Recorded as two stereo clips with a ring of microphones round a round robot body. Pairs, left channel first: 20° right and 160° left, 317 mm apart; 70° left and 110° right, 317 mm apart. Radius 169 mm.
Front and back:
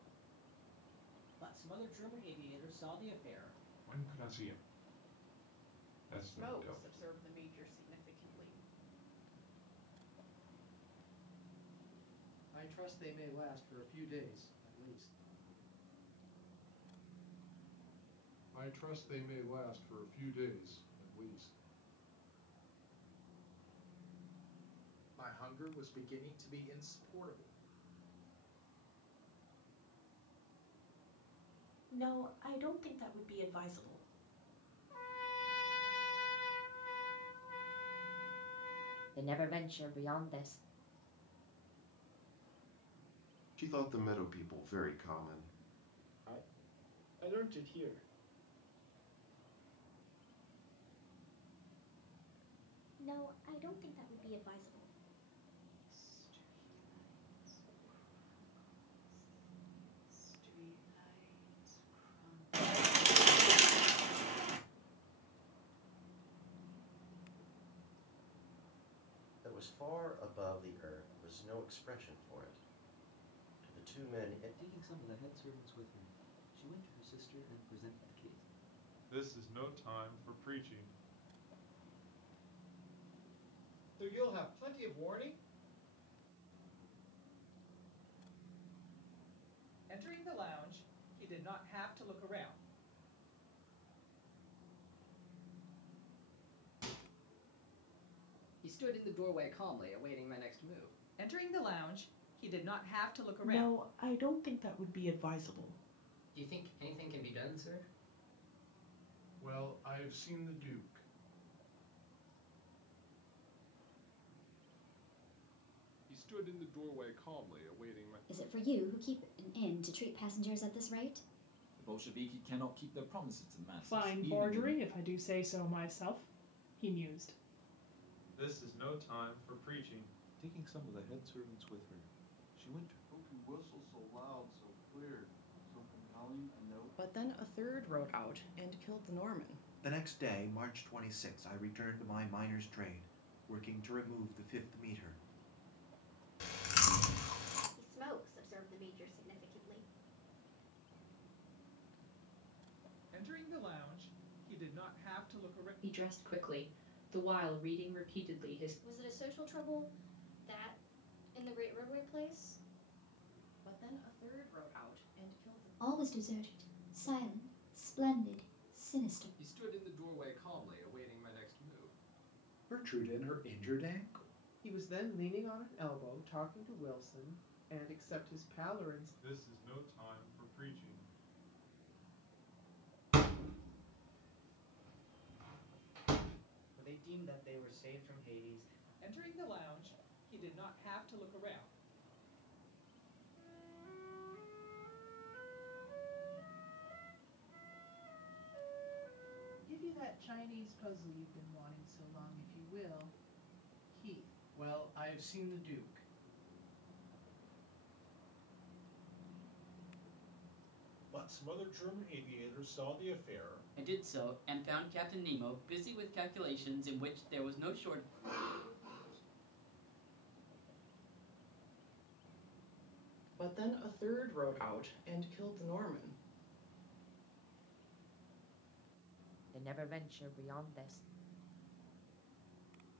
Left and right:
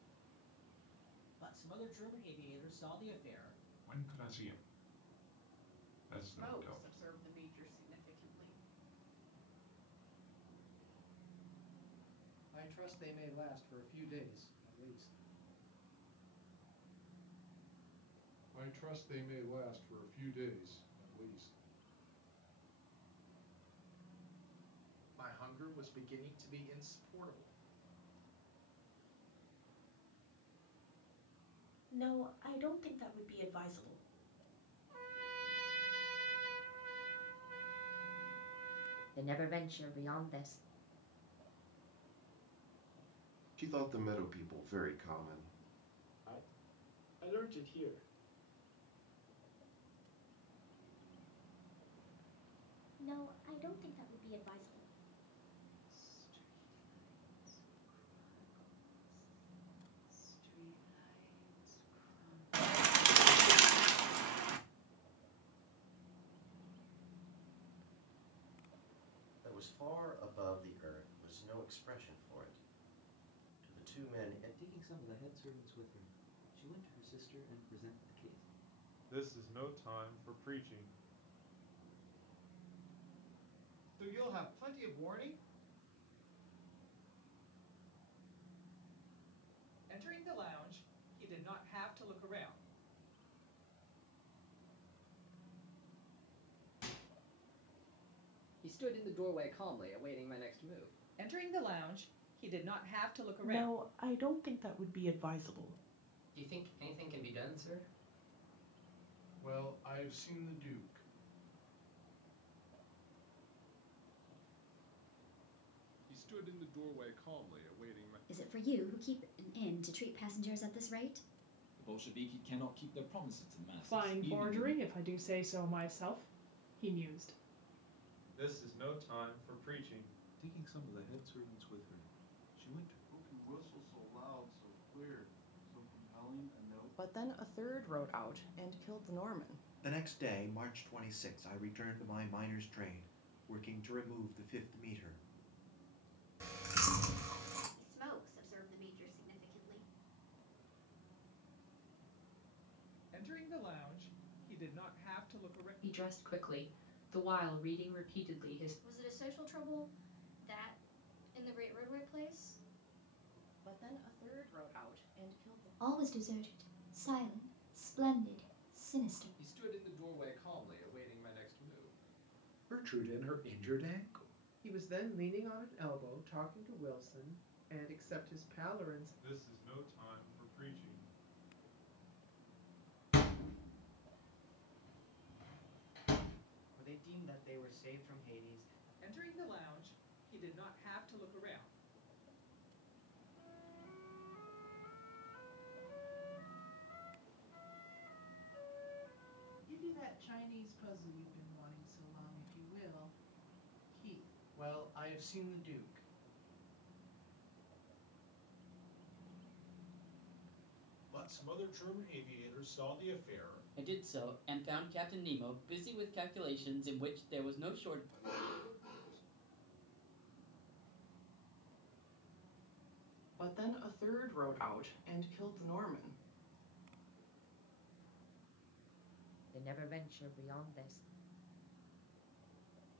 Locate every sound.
1.4 s a man speaking: 75° left, 1.4 m
3.9 s a man speaking: 45° left, 1.6 m
6.1 s a woman speaking: 110° right, 2 m
12.5 s a man speaking: 20° left, 1.6 m
18.5 s a man speaking: 55° right, 2.0 m
25.2 s a man speaking: 100° right, 1.9 m
31.9 s a woman speaking: 25° left, 1.4 m
34.9 s a trumpet: 105° right, 1.8 m
39.2 s a woman speaking: 40° left, 1.2 m
43.6 s a man speaking: 60° right, 1.2 m
46.3 s a man speaking: 105° left, 1.8 m
53.0 s a woman speaking: 25° left, 1.2 m
55.9 s whispering: 90° left, 1.8 m
62.5 s a bird: 135° right, 0.7 m
69.4 s a man speaking: 110° right, 2 m
74.6 s a man speaking: 10° left, 1.5 m
79.1 s a man speaking: 165° left, 1.1 m
84.0 s a woman speaking: 95° right, 2 m
89.9 s a woman speaking: 120° right, 1.8 m
96.8 s a microwave: 80° left, 2.5 m
98.6 s a man speaking: 15° right, 0.9 m
101.2 s a woman speaking: 50° right, 1.0 m
103.4 s a woman speaking: 35° right, 1.0 m
106.3 s a man speaking: 65° right, 2.5 m
109.4 s a man speaking: 75° left, 3.5 m
116.1 s a man speaking: 120° right, 0.8 m
118.3 s a woman speaking: 40° left, 1.0 m
121.8 s a man speaking: 90° left, 1.0 m
123.8 s a woman speaking: 70° right, 0.7 m
128.4 s a man speaking: 60° right, 1.9 m
130.4 s a man speaking: 70° left, 1.0 m
133.1 s a man speaking: 85° left, 3 m
137.0 s a woman speaking: straight ahead, 0.6 m
139.8 s a man speaking: 20° left, 1.1 m
146.4 s chewing: 30° right, 0.8 m
147.8 s a woman speaking: 105° right, 1.7 m
153.1 s a woman speaking: 120° left, 0.9 m
155.8 s a woman speaking: 95° left, 1.6 m
158.8 s a woman speaking: 50° left, 1.6 m
163.7 s a woman speaking: 60° right, 1.4 m
165.8 s a woman speaking: 85° right, 1.9 m
169.4 s a man speaking: 120° left, 2 m
172.7 s a man speaking: 80° right, 1.1 m
174.6 s a woman speaking: 80° right, 0.8 m
179.2 s a man speaking: 75° left, 3.5 m
183.1 s a thud: 130° left, 1.6 m
186.8 s a man speaking: 95° left, 2.5 m
189.0 s a woman speaking: 40° left, 1.5 m
193.3 s a flute: 110° left, 3 m
199.7 s a woman speaking: 70° left, 3 m
204.6 s a man speaking: 90° left, 3 m
211.1 s a man speaking: 75° left, 2.5 m
213.8 s a man speaking: 175° left, 1.1 m
218.1 s a cough: 75° left, 3.5 m
223.4 s a woman speaking: 65° left, 2.0 m
229.5 s a woman speaking: 70° left, 0.7 m